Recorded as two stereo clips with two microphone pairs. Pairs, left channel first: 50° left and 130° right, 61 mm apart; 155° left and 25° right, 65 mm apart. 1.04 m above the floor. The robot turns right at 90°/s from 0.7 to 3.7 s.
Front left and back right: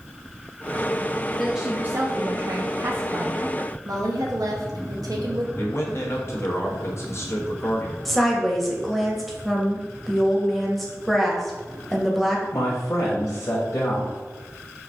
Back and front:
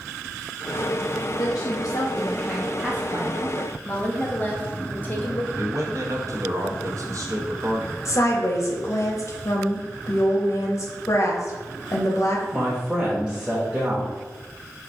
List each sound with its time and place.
1.4 s a woman speaking: 135° left, 0.5 m; by 3.8 s 20° right, 0.5 m
3.9 s a woman speaking: 140° right, 1.0 m
5.5 s a man speaking: 10° left, 0.9 m
8.1 s a woman speaking: 140° left, 0.9 m
12.5 s a man speaking: 45° left, 1.1 m